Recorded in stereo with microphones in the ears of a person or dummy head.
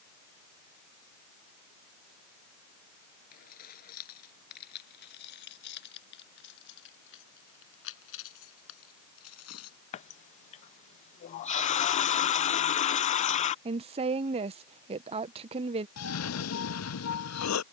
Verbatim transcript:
In saying this, it ought to convince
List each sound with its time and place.
3.3 s keys jangling: 45° left (ahead or behind); by 9.8 s 80° left
9.9 s a running tap: 45° left (ahead or behind)
13.7 s a woman speaking: 25° right (ahead or behind)
16.0 s a cough: 90° left